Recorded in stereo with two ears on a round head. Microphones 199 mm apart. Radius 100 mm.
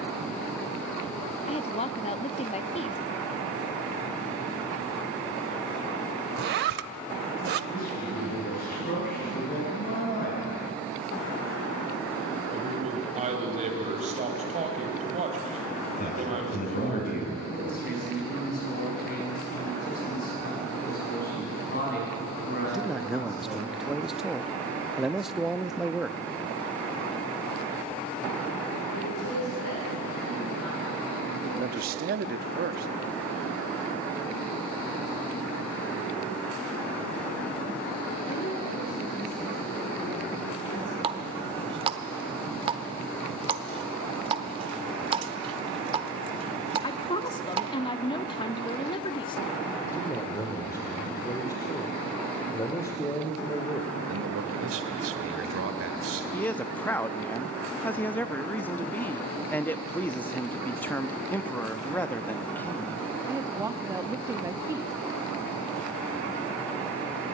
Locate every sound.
1.5 s a woman speaking: 30° left (ahead or behind), 0.6 m
6.4 s a zipper: 50° right (ahead or behind), 0.7 m
7.7 s a man speaking: 40° left (ahead or behind), 8.5 m
12.5 s a man speaking: 35° right (ahead or behind), 3.5 m
16.0 s a man speaking: 40° left (ahead or behind), 5 m
17.5 s a man speaking: 45° left (ahead or behind), 6.5 m
22.6 s a man speaking: centre (ahead or behind), 0.6 m
28.9 s a woman speaking: 75° left (ahead or behind), 4 m
31.4 s a man speaking: 45° right (ahead or behind), 0.9 m
38.3 s a woman speaking: 35° left (ahead or behind), 9 m
41.0 s a running tap: 25° right (ahead or behind), 1.0 m
46.8 s a woman speaking: 20° left (ahead or behind), 1.1 m
49.8 s a man speaking: 15° left (ahead or behind), 2.0 m
54.1 s a man speaking: 65° right (ahead or behind), 2 m
56.3 s a man speaking: 10° left (ahead or behind), 0.7 m
63.3 s a woman speaking: 15° right (ahead or behind), 0.6 m